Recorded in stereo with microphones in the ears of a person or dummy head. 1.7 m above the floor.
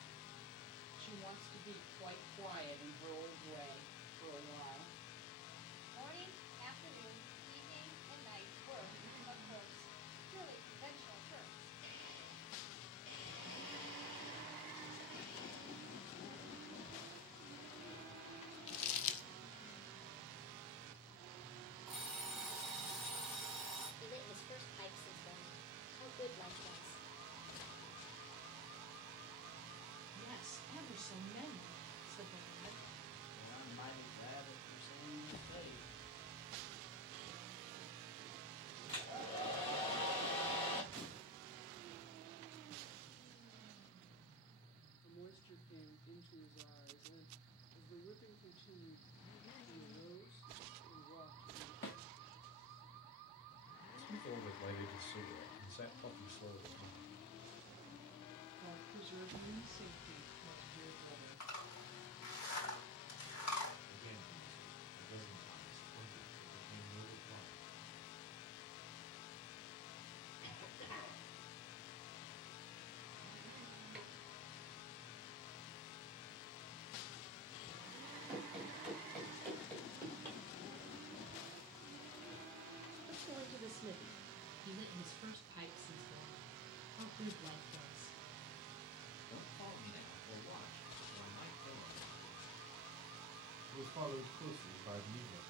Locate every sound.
1.0 s a woman speaking: 25° left (ahead or behind), 2.5 m
5.9 s a woman speaking: 5° left (ahead or behind), 3.5 m
11.8 s a blender: 45° left (ahead or behind), 3.5 m
18.7 s crumpling: 75° left (ahead or behind), 0.7 m
21.9 s an alarm clock: centre (ahead or behind), 1.1 m
24.0 s a woman speaking: 30° left (ahead or behind), 4 m
30.1 s a woman speaking: 5° left (ahead or behind), 1.4 m
33.4 s a man speaking: 60° left (ahead or behind), 1.8 m
38.9 s a hair dryer: 30° left (ahead or behind), 1.9 m
40.9 s a camera shutter: 20° left (ahead or behind), 0.6 m
45.0 s a woman speaking: 60° left (ahead or behind), 2 m
51.8 s a snare drum: 45° left (ahead or behind), 1.2 m
54.0 s a man speaking: 55° left (ahead or behind), 1.0 m
58.6 s a woman speaking: 5° right (ahead or behind), 2.5 m
61.4 s a zipper: 85° left, 2 m
63.9 s a man speaking: 40° left (ahead or behind), 3.5 m
70.4 s a cough: 30° left (ahead or behind), 2.5 m
74.0 s a snare drum: 5° right (ahead or behind), 1.2 m
78.3 s running footsteps: 10° right (ahead or behind), 1.9 m; by 80.4 s 20° left (ahead or behind), 2.5 m
83.1 s a woman speaking: 15° right (ahead or behind), 0.6 m
84.7 s a woman speaking: 25° right (ahead or behind), 1.3 m
89.3 s a man speaking: 45° left (ahead or behind), 1.1 m
93.7 s a man speaking: 25° right (ahead or behind), 0.9 m